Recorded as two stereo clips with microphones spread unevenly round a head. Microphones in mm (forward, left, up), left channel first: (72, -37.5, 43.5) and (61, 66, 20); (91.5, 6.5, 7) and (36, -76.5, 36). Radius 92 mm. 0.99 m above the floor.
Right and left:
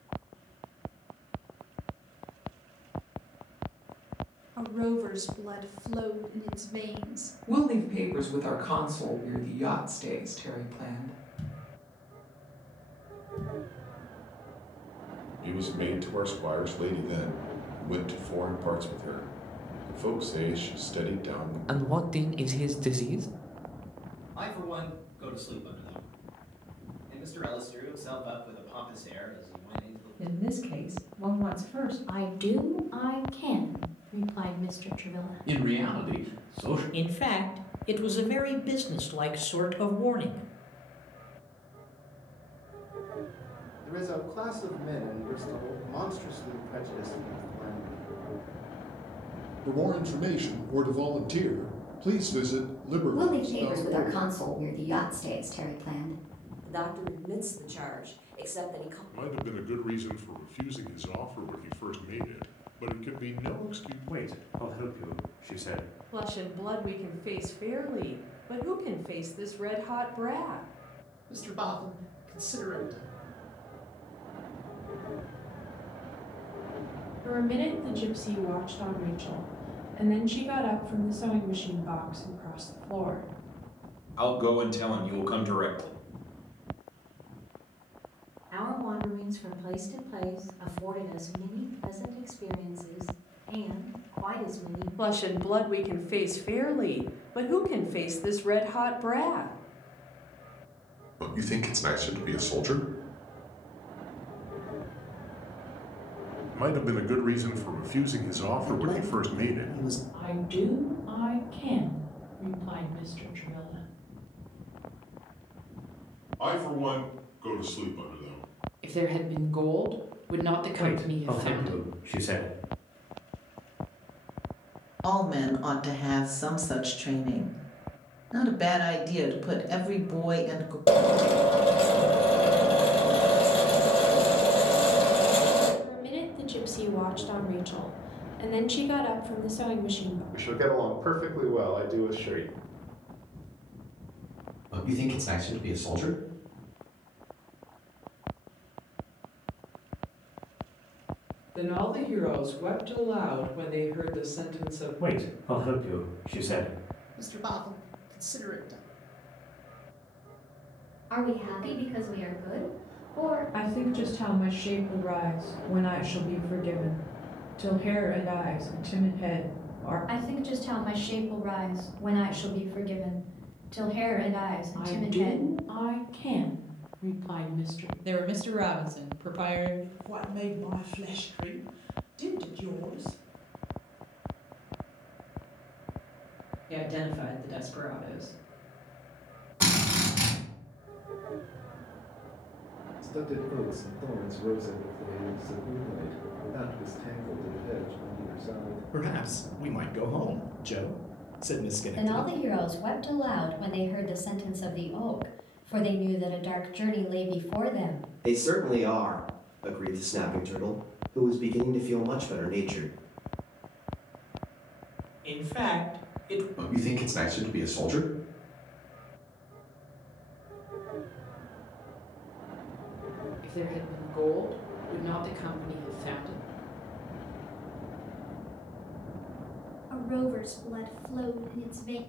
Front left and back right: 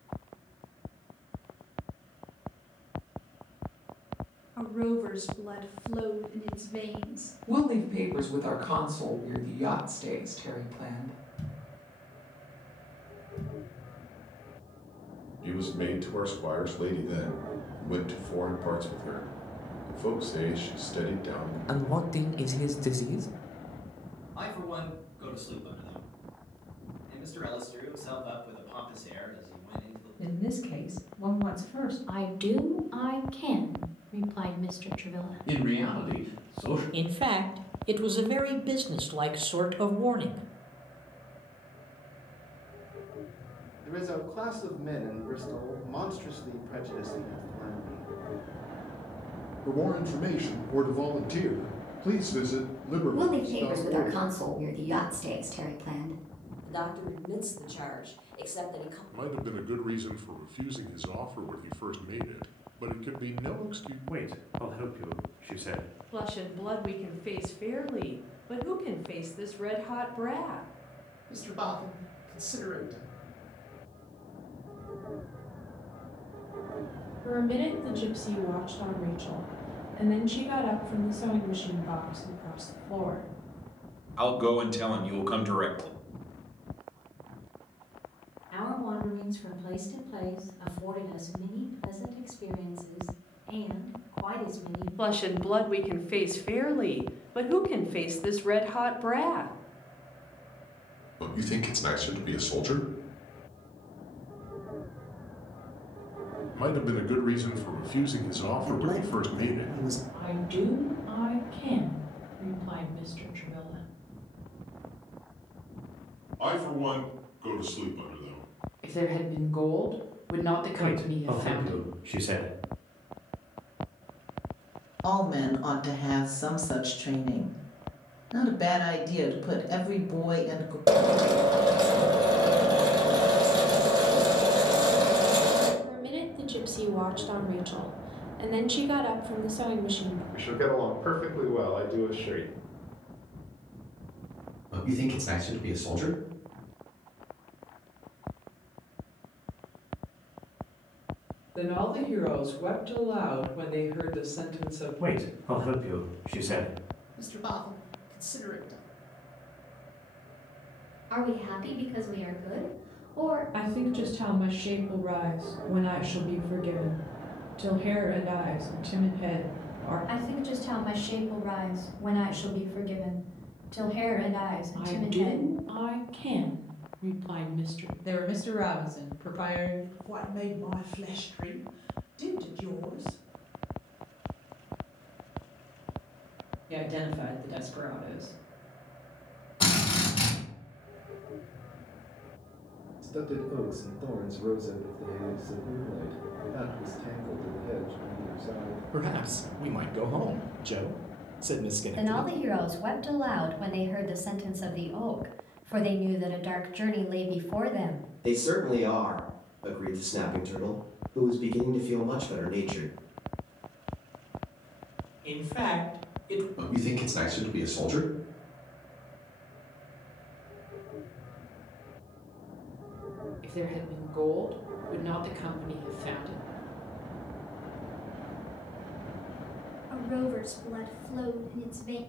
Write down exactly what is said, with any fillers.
A rover's blood flowed in its veins. We'll leave papers with our consul where the yacht stays, Terry planned. He was maid to our squire's lady then, and went to foreign parts with her. The folks say she steadied down. And what then is his disease? I, for one, go to sleep under them. And Mister Ellis drew himself up with a pompous air as he went into the... In this case, one wants first. I do, I can, replied Mister Travilla. In reality, social... In fact, it was a very business-like sort of warning. There is a class of men in Bristol monstrously prejudiced against Flanders. For more information or to volunteer, please visit Liberty. We'll leave papers with our consul where the yacht stays, Terry planned. The doctor admits the charge, except that he... Might have been a good reason for refusing his offer when he first made it, but it could be no excuse. Wait, I'll help you, she said. Flesh and blood we can face fairly, but who can face this red-hot brat? Mister Botham, consider it. For a minute, the gypsy watched on Rachel, and then she got up from the sewing machine box and crossed the floor. I'll go and tell him you will come directly. Our wanderings from place to place afforded us many pleasant experiences and quite as many... Flesh and blood we can face fairly, but who can face this red-hot brat? Don't you think it's nicer to be a soldier? Might have been a good reason for refusing his offer when he first made it. I do, I can, replied Mister Travilla. I, for one, go to sleep under them. If there had been gold, would not the company have found it? She said. All men ought to have some such training. Not a bad idea to put every boy and girl... Gypsy watched on Rachel, and then she got up from the sewing machine. We shall get along perfectly well, I do assure you. Don't you think it's nicer to be a soldier? Then all the heroes wept aloud when they heard the sentence of... Wait, I'll help you, she said. Mister Botham, consider it done. Are we happy because we are good? Or I think just how my shape will rise when I shall be forgiven, till hair and eyes and timid head are... I think just how my shape will rise when I shall be forgiven, till hair and eyes and timid head... I do, I can, replied Mister They were Mister Robinson, proprietor... What made my flesh creep? Didn't it yours? He identified the desperados. Studded oaks and thorns rose out of the haze of moonlight. That was tangled in the hedge on either side. Perhaps we might go home, Joe, said Miss Skinner. Then all the heroes wept aloud when they heard the sentence of the oak, for they knew that a dark journey lay before them. They certainly are, agreed the snapping turtle, who was beginning to feel much better natured. In fact, it... Don't you think it's nicer to be a soldier? If there had been gold, would not the company have found it? A rover's blood flowed in its veins.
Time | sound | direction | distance
4.6 | a woman speaking | 115° left | 0.5 m
7.5 | a woman speaking | straight behind | 1.3 m
11.4 | a thud | straight ahead | 2 m
15.4 | a man speaking | 85° left | 0.8 m
21.7 | a man speaking | 30° left | 0.5 m
24.4 | a man speaking | 20° right | 2.0 m
30.2 | a woman speaking | 30° left | 1.6 m
32.1 | a woman speaking | 15° right | 1.3 m
35.5 | a man speaking | 85° left | 0.7 m
36.9 | a man speaking | 85° right | 0.5 m
43.8 | a man speaking | 15° right | 2 m
49.6 | a man speaking | 130° left | 0.5 m
53.1 | a woman speaking | 150° right | 1.3 m
56.6 | a woman speaking | 35° left | 1.2 m
59.1 | a man speaking | 80° right | 0.5 m
64.1 | a man speaking | 35° right | 0.8 m
66.1 | a woman speaking | 125° left | 0.6 m
71.3 | a man speaking | 135° left | 0.9 m
77.2 | a woman speaking | 30° left | 1.5 m
84.2 | a man speaking | 30° right | 1.2 m
88.5 | a woman speaking | 40° left | 1.1 m
95.0 | a woman speaking | 20° right | 0.8 m
101.2 | a man speaking | 35° left | 1.1 m
106.5 | a man speaking | 50° left | 0.7 m
108.7 | a man speaking | 70° right | 0.7 m
110.1 | a woman speaking | 160° right | 1.1 m
116.4 | a man speaking | 165° right | 1.5 m
118.8 | a woman speaking | 120° left | 0.7 m
120.8 | a man speaking | 160° right | 0.6 m
125.0 | a woman speaking | 15° left | 0.8 m
130.9 | a drill | 70° right | 1.0 m
135.8 | a woman speaking | 90° right | 0.6 m
140.3 | a man speaking | 105° left | 1.0 m
144.7 | a man speaking | 165° left | 1.8 m
151.6 | a woman speaking | 10° left | 2.5 m
155.0 | a man speaking | 40° right | 1.3 m
157.2 | a man speaking | 60° left | 0.7 m
161.1 | a woman speaking | 165° right | 0.9 m
163.5 | a woman speaking | 145° right | 0.5 m
170.1 | a woman speaking | 5° right | 2 m
174.8 | a woman speaking | 150° right | 0.7 m
178.1 | a woman speaking | 120° left | 0.5 m
179.8 | a woman speaking | 120° left | 1.0 m
186.7 | a woman speaking | 170° right | 1.4 m
189.6 | a drill | 20° left | 2 m
193.0 | a man speaking | 165° left | 0.8 m
198.9 | a man speaking | 90° right | 0.6 m
202.0 | a woman speaking | 40° right | 1.1 m
208.2 | a man speaking | 175° left | 1.2 m
215.2 | a man speaking | 10° left | 2 m
216.6 | a man speaking | 170° left | 1.1 m
223.4 | a woman speaking | 135° right | 0.9 m
229.9 | a woman speaking | 5° right | 1.3 m